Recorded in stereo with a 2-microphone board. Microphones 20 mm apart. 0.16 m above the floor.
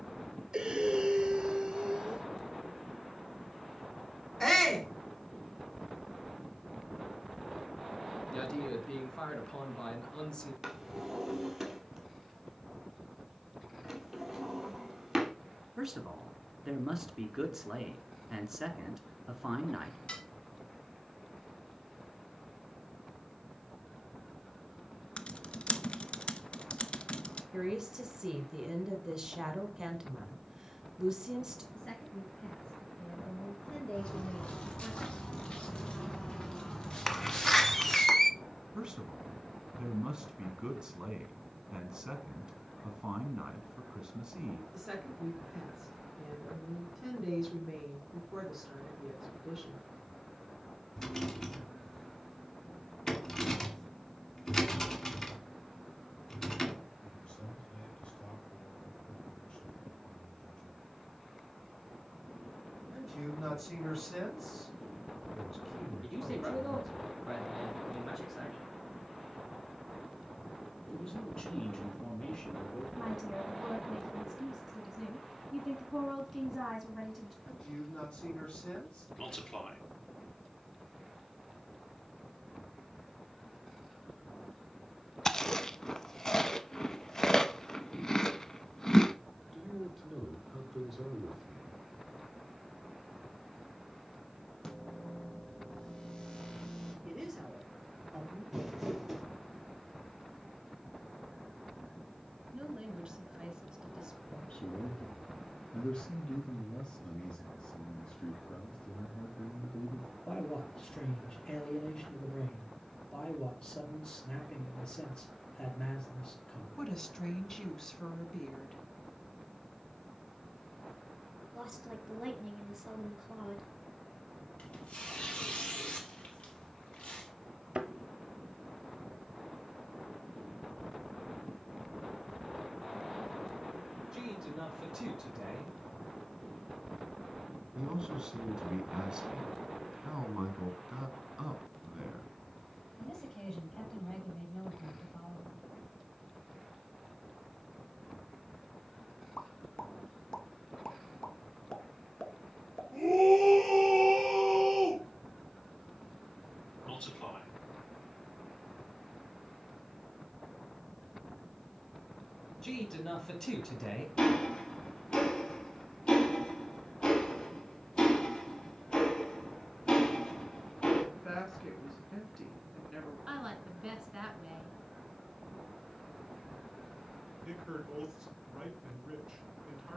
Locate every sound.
0.5 s breathing: 40° right (ahead or behind), 0.9 m
4.4 s a shout: 20° left (ahead or behind), 2.0 m
8.3 s a man speaking: 40° left (ahead or behind), 1.9 m
10.6 s a drawer: 15° right (ahead or behind), 2.5 m
15.8 s a man speaking: 15° right (ahead or behind), 1.6 m
20.1 s dishes clattering: 55° left (ahead or behind), 2 m
25.2 s typing on a keyboard: 60° left (ahead or behind), 0.5 m
27.5 s a woman speaking: 25° right (ahead or behind), 1.1 m
31.7 s a woman speaking: 50° left (ahead or behind), 1.7 m
33.9 s footsteps: 70° left (ahead or behind), 2.5 m; by 38.1 s 20° left (ahead or behind), 2 m
37.1 s a door slam: 15° left (ahead or behind), 0.9 m
38.7 s a man speaking: 30° right (ahead or behind), 1.8 m
44.7 s a woman speaking: 10° right (ahead or behind), 1.8 m
51.0 s a rattle: 25° left (ahead or behind), 1.9 m
57.0 s a man speaking: 60° left (ahead or behind), 5 m
62.9 s a man speaking: 5° left (ahead or behind), 5 m
66.0 s a man speaking: centre (ahead or behind), 1.8 m
70.8 s a man speaking: 35° left (ahead or behind), 2 m
73.0 s a woman speaking: 5° left (ahead or behind), 5 m
77.4 s a man speaking: 60° left (ahead or behind), 5 m
79.2 s a man speaking: 45° left (ahead or behind), 2.5 m
85.2 s chewing: 30° left (ahead or behind), 0.6 m
89.5 s a man speaking: 5° left (ahead or behind), 4.5 m
94.6 s a microwave: 40° left (ahead or behind), 3.5 m
97.0 s a man speaking: 10° right (ahead or behind), 3 m
98.5 s crumpling: 5° right (ahead or behind), 3 m
102.5 s a woman speaking: 35° right (ahead or behind), 1.7 m
104.3 s a man speaking: 50° left (ahead or behind), 2.5 m
110.2 s a man speaking: 50° left (ahead or behind), 3.5 m
116.8 s a woman speaking: 25° left (ahead or behind), 1.4 m
121.5 s a woman speaking: 10° right (ahead or behind), 3 m
124.6 s tearing paper: 70° left (ahead or behind), 3.5 m
127.8 s a thud: 60° right (ahead or behind), 1.0 m
134.1 s a man speaking: 25° right (ahead or behind), 4 m
137.8 s a man speaking: 25° right (ahead or behind), 1.2 m
143.0 s a woman speaking: 30° left (ahead or behind), 4.5 m
149.4 s a pop: 40° left (ahead or behind), 1.0 m
152.9 s a scream: 5° right (ahead or behind), 4.5 m
156.8 s a man speaking: 50° left (ahead or behind), 5 m
162.6 s a man speaking: 25° left (ahead or behind), 3 m
164.2 s ticking: 50° left (ahead or behind), 2.5 m
171.1 s a woman speaking: 10° left (ahead or behind), 1.8 m
173.3 s a woman speaking: 35° right (ahead or behind), 2.5 m
177.4 s a man speaking: 20° right (ahead or behind), 1.7 m